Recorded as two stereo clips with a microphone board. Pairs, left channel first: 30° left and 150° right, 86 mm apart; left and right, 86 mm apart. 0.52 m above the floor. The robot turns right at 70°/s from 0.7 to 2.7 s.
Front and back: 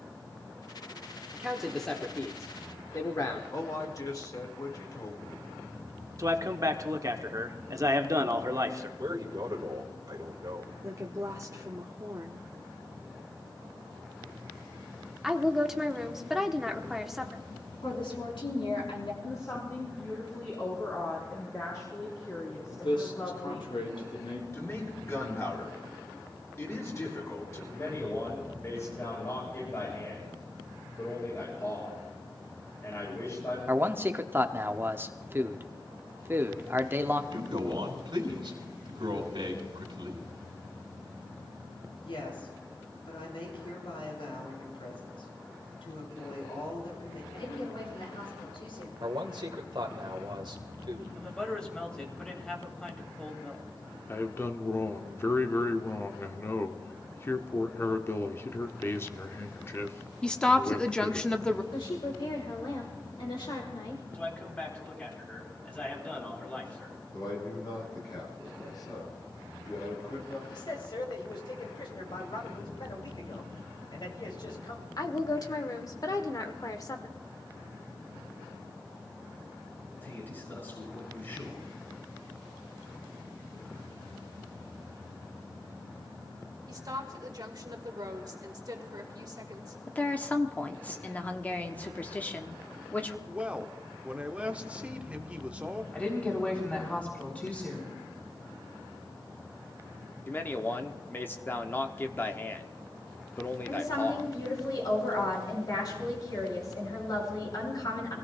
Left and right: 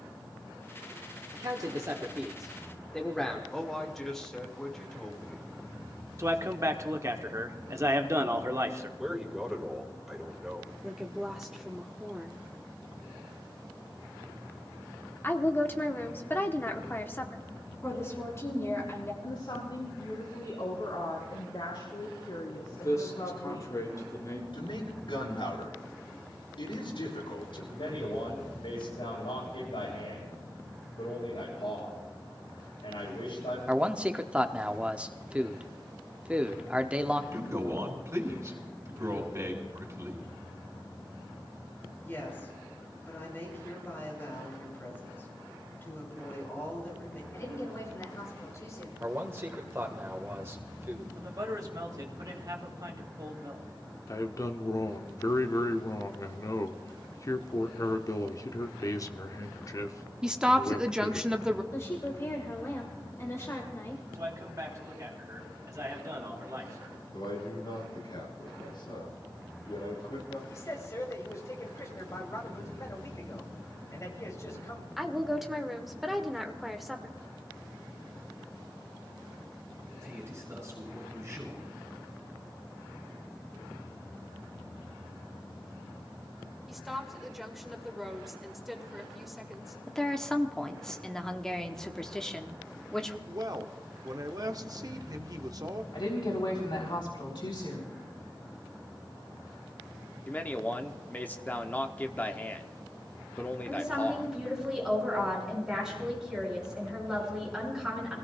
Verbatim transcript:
Counted the separate beads. They were round. Oh, I just said what you told me. So I've come back to look after her, as I have done all her life, sir. Where he got it all, I don't know. Like a blast from a horn. I will go to my rooms, but I do not require supper. For this fourteen year, I met with something beautifully overawed and bashfully curious. This is contrary to the name. To make gunpowder, it is difficult. Many a one mayst thou not give thy hand, but only thy palm. And I wish thy... Our one secret thought now was food. Food, our day-long... Do go on, please. The girl begged prettily. Yes, but I make hereby a vow in your presence to employ all that remains. I didn't get away from that hospital too soon. Our one secret thought now was food. When the butter is melted, put in half a pint of cold milk. I have done wrong, very, very wrong, I know. Here poor Arabella hid her face in her handkerchief. He stops at the junction of the road. So she prepared her lamp and a sharp knife. So I've come back to look after her, as I have done all her life, sir. Though I knew not the captain was my son, yet I could not... He says, sir, that he was taken prisoner by Robin Hood's men a week ago, and that he has just come... I will go to my rooms, but I do not require supper. Nay, it is thus with what you show me. He stopped at the junction of the roads and stood for a few seconds. But there are some points in the Hungarian superstition which... Well, when I last seen him, he was all... I didn't get away from that hospital too soon. To many a one mayst thou not give thy hand, but only thy paw. Something beautifully overawed and bashfully curious in her lovely, uncommon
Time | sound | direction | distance
1.3 | a man speaking | 85° right | 1.1 m
3.5 | a man speaking | 5° left | 2 m
6.2 | a man speaking | 125° right | 1.1 m
9.0 | a man speaking | 175° right | 2 m
10.8 | a woman speaking | 170° right | 0.8 m
15.2 | a woman speaking | 130° left | 1.2 m
17.8 | a woman speaking | 35° left | 5 m
19.2 | a woman speaking | 80° left | 3.5 m
22.7 | a man speaking | 40° left | 5.5 m
24.5 | a man speaking | 85° left | 7.5 m
27.7 | a man speaking | 85° left | 9.5 m
33.7 | a man speaking | 145° right | 0.8 m
37.3 | a man speaking | 140° right | 3.5 m
42.0 | a woman speaking | 25° left | 7 m
47.3 | a woman speaking | 35° left | 8 m
49.0 | a man speaking | 145° right | 1.8 m
51.1 | a man speaking | 50° right | 2.5 m
54.1 | a man speaking | 75° left | 0.9 m
60.2 | a woman speaking | 25° right | 0.6 m
61.7 | a woman speaking | 40° left | 1.8 m
64.1 | a man speaking | 40° right | 3.5 m
67.1 | a man speaking | 65° left | 6.5 m
70.5 | a man speaking | 45° left | 3 m
75.0 | a woman speaking | straight ahead | 1.3 m
80.0 | a man speaking | 35° right | 8 m
86.7 | a woman speaking | 175° right | 2.0 m
89.9 | a woman speaking | 20° left | 1.0 m
93.3 | a man speaking | 80° right | 1.0 m
95.9 | a woman speaking | 105° left | 3.5 m
100.3 | a man speaking | 50° left | 0.9 m
103.7 | a woman speaking | 10° right | 6 m